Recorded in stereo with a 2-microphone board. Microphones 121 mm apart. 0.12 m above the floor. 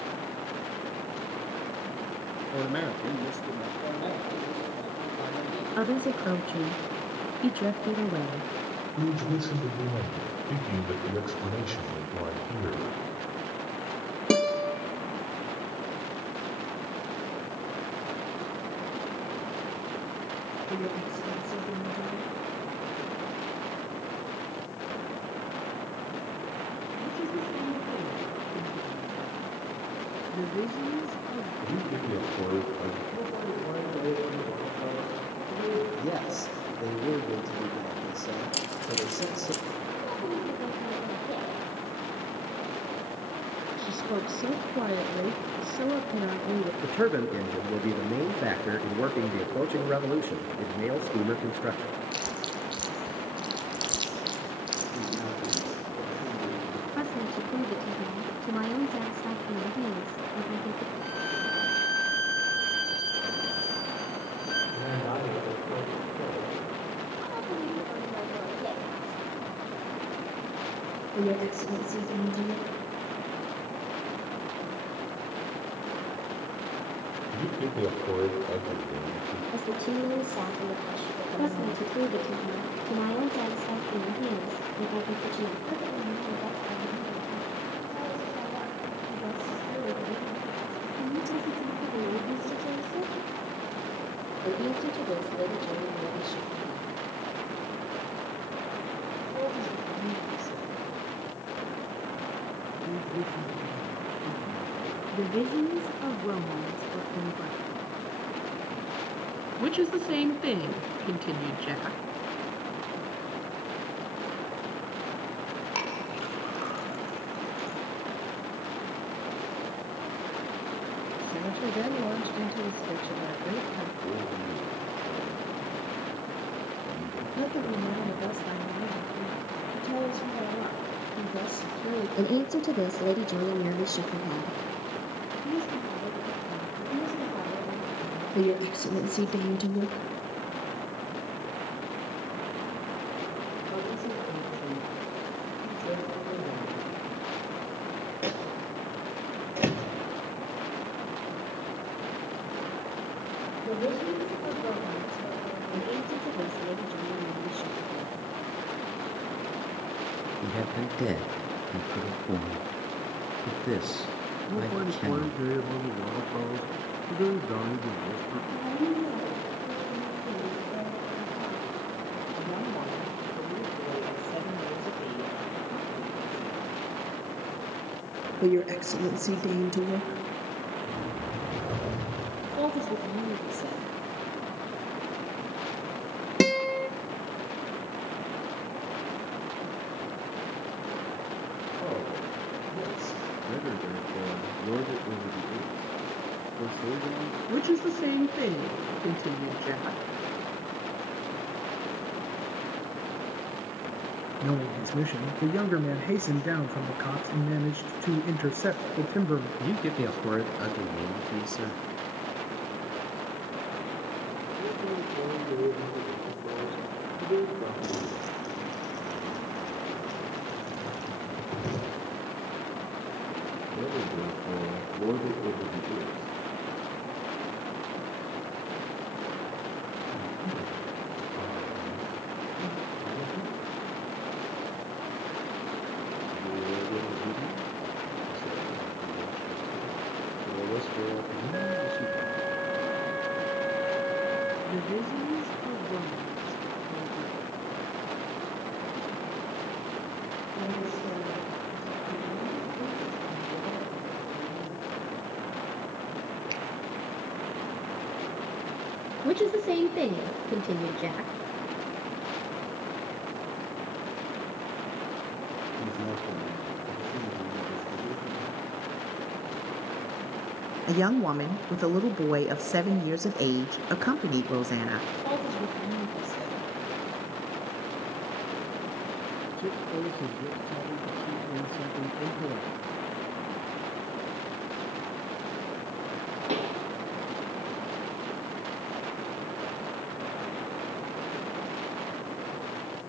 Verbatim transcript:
Others approaching, he drifted away. Scrooge listened again, thinking that the explanation would lie here. Yes, they were going to be back, he said. So they sent some... She spoke so quietly, so apparently that... The turbine engine will be the main factor in working the approaching revolution in mail steamer construction. Pressing to prove it to him, to my own satisfaction and his, if I get the... Are your Excellency going to do it? You give me a horrid, ugly name. As the two men sat in the hush for pressing to prove it to him, to my own satisfaction and his, if I get the chief. Mister Joseph? In answer to this, Lady Jane merely shook her head. What is with you, he said. The visions of romance were over. Which is the same thing, continued Jack. Senator then launched into a speech about great power. Let there be none of us by mind and heart to tell us who thou art, who thus securely... In answer to this, Lady Julian merely shook her head. If he is the Howard of the planet, if he is the Howard of the planet, will your Excellency deign to look? Others approaching, he drifted away. The visions of romance were over. In answer to this, Lady Julian merely shook her head. He had been dead, I could have borne it. But this, no I cannot. No fine day among the wildflowers, the very valiant and desperate. The young woman, her little boy of seven years of age, accompanied the sailor. Will your Excellency deign to look? The fault is with you, he said. Oh, yes. Better, therefore, lord it over the earth. For so long... Which is the same thing, continued Jack. Knowing his mission, the younger man hastened down from the copse and managed to intercept the timber. Will you give me a horrid, ugly name, please, sir? No fine flying day among the wildflowers, the very valiant. Better, therefore, lord it over the earth. And here, by all means, speak and obey. Your young Zudi, he said after lunch once more, tell us whereupon the secret. The visions of romance were over. Let us go to prevent it more and more now. Which is the same thing, continued Jack. It is nothing but a sanguine disposition. A young woman with a little boy of seven years of age accompanied Rosanna. The fault is with you, he said. Tip closed his lips tightly to keep in something impolite.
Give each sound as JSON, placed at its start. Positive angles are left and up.
{"t": 2.5, "sound": "a man speaking", "side_deg": 20, "distance_m": 1.2}
{"t": 3.8, "sound": "a man speaking", "side_deg": 60, "distance_m": 5.0}
{"t": 5.8, "sound": "a woman speaking", "side_deg": -15, "distance_m": 1.2}
{"t": 8.9, "sound": "a man speaking", "side_deg": 0, "distance_m": 3.5}
{"t": 14.3, "sound": "a guitar", "side_deg": 5, "distance_m": 2.5}
{"t": 20.7, "sound": "a woman speaking", "side_deg": 0, "distance_m": 2.5}
{"t": 27.0, "sound": "a woman speaking", "side_deg": 25, "distance_m": 5.0}
{"t": 30.3, "sound": "a woman speaking", "side_deg": 30, "distance_m": 1.2}
{"t": 31.6, "sound": "a man speaking", "side_deg": 60, "distance_m": 5.0}
{"t": 33.1, "sound": "a man speaking", "side_deg": 75, "distance_m": 7.0}
{"t": 36.0, "sound": "a man speaking", "side_deg": 25, "distance_m": 3.5}
{"t": 38.5, "sound": "keys jangling", "side_deg": 55, "distance_m": 1.5}
{"t": 39.9, "sound": "a woman speaking", "side_deg": 50, "distance_m": 4.0}
{"t": 43.8, "sound": "a woman speaking", "side_deg": -35, "distance_m": 1.3}
{"t": 46.8, "sound": "a man speaking", "side_deg": -20, "distance_m": 2.0}
{"t": 52.1, "sound": "chewing", "side_deg": -40, "distance_m": 1.8}
{"t": 54.9, "sound": "a man speaking", "side_deg": 30, "distance_m": 8.0}
{"t": 56.9, "sound": "a woman speaking", "side_deg": 10, "distance_m": 1.2}
{"t": 61.0, "sound": "a violin", "side_deg": 30, "distance_m": 8.5}
{"t": 64.7, "sound": "a man speaking", "side_deg": 45, "distance_m": 7.0}
{"t": 67.2, "sound": "a woman speaking", "side_deg": -5, "distance_m": 7.0}
{"t": 71.2, "sound": "a woman speaking", "side_deg": 20, "distance_m": 7.0}
{"t": 77.3, "sound": "a man speaking", "side_deg": -10, "distance_m": 3.0}
{"t": 79.5, "sound": "a woman speaking", "side_deg": -10, "distance_m": 4.5}
{"t": 81.4, "sound": "a woman speaking", "side_deg": 70, "distance_m": 4.0}
{"t": 85.7, "sound": "a woman speaking", "side_deg": 15, "distance_m": 6.5}
{"t": 91.0, "sound": "a woman speaking", "side_deg": -70, "distance_m": 4.5}
{"t": 94.4, "sound": "a woman speaking", "side_deg": 35, "distance_m": 3.5}
{"t": 99.2, "sound": "a woman speaking", "side_deg": -30, "distance_m": 2.0}
{"t": 102.8, "sound": "a man speaking", "side_deg": -15, "distance_m": 4.5}
{"t": 105.1, "sound": "a woman speaking", "side_deg": 20, "distance_m": 1.1}
{"t": 109.6, "sound": "a woman speaking", "side_deg": -10, "distance_m": 1.1}
{"t": 115.8, "sound": "a clink", "side_deg": 55, "distance_m": 3.5}
{"t": 121.2, "sound": "a woman speaking", "side_deg": -15, "distance_m": 1.9}
{"t": 124.0, "sound": "a man speaking", "side_deg": 25, "distance_m": 3.0}
{"t": 127.4, "sound": "a woman speaking", "side_deg": 50, "distance_m": 2.0}
{"t": 132.2, "sound": "a woman speaking", "side_deg": 30, "distance_m": 1.2}
{"t": 135.3, "sound": "a woman speaking", "side_deg": 50, "distance_m": 2.5}
{"t": 136.8, "sound": "a woman speaking", "side_deg": 25, "distance_m": 8.0}
{"t": 138.3, "sound": "a woman speaking", "side_deg": 45, "distance_m": 2.0}
{"t": 143.7, "sound": "a woman speaking", "side_deg": 65, "distance_m": 7.5}
{"t": 148.2, "sound": "a microwave", "side_deg": -20, "distance_m": 2.5}
{"t": 153.6, "sound": "a woman speaking", "side_deg": 40, "distance_m": 7.5}
{"t": 155.7, "sound": "a woman speaking", "side_deg": -55, "distance_m": 3.5}
{"t": 160.4, "sound": "a man speaking", "side_deg": -5, "distance_m": 1.8}
{"t": 164.5, "sound": "a man speaking", "side_deg": -20, "distance_m": 1.1}
{"t": 168.5, "sound": "a woman speaking", "side_deg": 30, "distance_m": 7.5}
{"t": 172.4, "sound": "a woman speaking", "side_deg": 50, "distance_m": 6.5}
{"t": 178.4, "sound": "a woman speaking", "side_deg": -25, "distance_m": 2.0}
{"t": 180.9, "sound": "a whoosh", "side_deg": -10, "distance_m": 6.5}
{"t": 182.4, "sound": "a woman speaking", "side_deg": -65, "distance_m": 3.0}
{"t": 186.4, "sound": "a guitar", "side_deg": 0, "distance_m": 0.6}
{"t": 191.8, "sound": "a man speaking", "side_deg": 30, "distance_m": 9.0}
{"t": 193.4, "sound": "a man speaking", "side_deg": -15, "distance_m": 1.2}
{"t": 197.5, "sound": "a woman speaking", "side_deg": -25, "distance_m": 1.9}
{"t": 204.4, "sound": "a man speaking", "side_deg": -20, "distance_m": 1.3}
{"t": 209.6, "sound": "a man speaking", "side_deg": 5, "distance_m": 1.2}
{"t": 214.6, "sound": "a man speaking", "side_deg": -65, "distance_m": 4.5}
{"t": 217.8, "sound": "crumpling", "side_deg": 35, "distance_m": 2.5}
{"t": 223.7, "sound": "a man speaking", "side_deg": -5, "distance_m": 3.0}
{"t": 230.1, "sound": "a man speaking", "side_deg": 70, "distance_m": 9.5}
{"t": 236.3, "sound": "a man speaking", "side_deg": 55, "distance_m": 1.8}
{"t": 241.5, "sound": "a flute", "side_deg": -15, "distance_m": 1.1}
{"t": 244.7, "sound": "a woman speaking", "side_deg": 25, "distance_m": 1.3}
{"t": 250.6, "sound": "a woman speaking", "side_deg": 65, "distance_m": 7.5}
{"t": 256.5, "sound": "a finger snap", "side_deg": -40, "distance_m": 2.0}
{"t": 259.2, "sound": "a woman speaking", "side_deg": -10, "distance_m": 1.6}
{"t": 265.8, "sound": "a man speaking", "side_deg": 30, "distance_m": 4.0}
{"t": 270.9, "sound": "a woman speaking", "side_deg": -25, "distance_m": 1.1}
{"t": 275.1, "sound": "a woman speaking", "side_deg": 60, "distance_m": 4.5}
{"t": 279.6, "sound": "a man speaking", "side_deg": 15, "distance_m": 1.1}
{"t": 286.5, "sound": "a pop", "side_deg": -70, "distance_m": 2.5}